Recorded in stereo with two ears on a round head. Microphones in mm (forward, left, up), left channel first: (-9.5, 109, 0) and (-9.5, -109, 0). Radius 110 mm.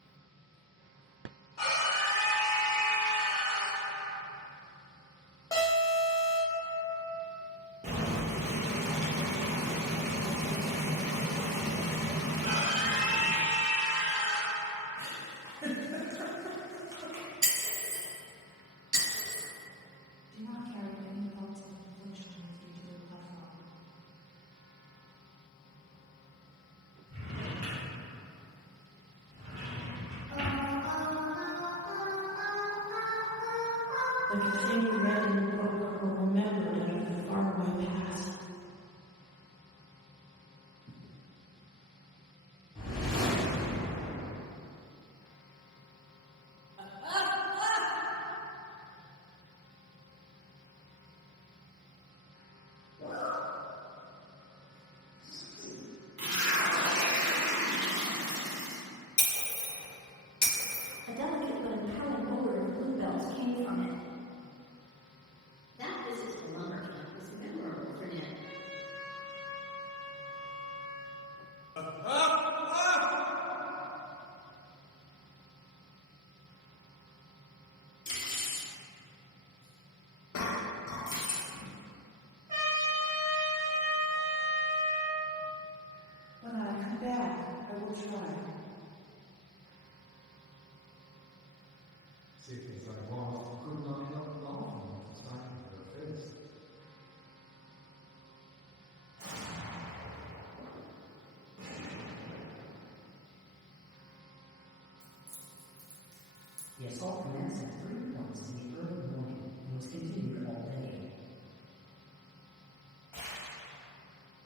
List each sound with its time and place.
1.6 s a scream: 45° left (ahead or behind), 0.6 m; by 3.8 s 60° left (ahead or behind), 1.1 m
5.5 s an alarm: 15° left (ahead or behind), 0.6 m
7.8 s boiling: 30° right (ahead or behind), 0.6 m
12.4 s a scream: 55° right (ahead or behind), 1.5 m
15.0 s a giggle: 10° right (ahead or behind), 0.5 m
17.4 s breaking glass: 35° right (ahead or behind), 1.8 m
20.3 s a woman speaking: 15° left (ahead or behind), 1.0 m
27.1 s a drawer: 35° right (ahead or behind), 1.0 m
30.3 s singing: 30° right (ahead or behind), 1.4 m
34.3 s a woman speaking: 30° left (ahead or behind), 0.9 m
40.9 s footsteps: 5° right (ahead or behind), 1.9 m
42.8 s a whoosh: 20° left (ahead or behind), 1.7 m
46.8 s a scream: 20° right (ahead or behind), 0.7 m
53.0 s a zipper: 35° left (ahead or behind), 0.7 m
56.2 s tearing paper: 45° right (ahead or behind), 1.1 m
59.2 s breaking glass: 40° left (ahead or behind), 1.0 m
61.1 s a woman speaking: 55° right (ahead or behind), 0.6 m
65.8 s a woman speaking: 15° left (ahead or behind), 1.0 m
68.4 s a trumpet: 25° right (ahead or behind), 1.9 m
71.8 s a scream: 45° left (ahead or behind), 0.5 m
78.0 s cutlery clinking: 20° left (ahead or behind), 0.7 m
80.3 s a cough: 65° left (ahead or behind), 0.6 m
82.5 s a trumpet: 30° right (ahead or behind), 1.5 m
86.4 s a woman speaking: 45° right (ahead or behind), 1.3 m
92.4 s a man speaking: 50° right (ahead or behind), 1.3 m
99.2 s an explosion: 50° right (ahead or behind), 0.7 m
105.0 s keys jangling: 15° right (ahead or behind), 0.7 m
106.8 s a man speaking: 65° right (ahead or behind), 1.3 m
113.1 s a gunshot: 10° left (ahead or behind), 1.7 m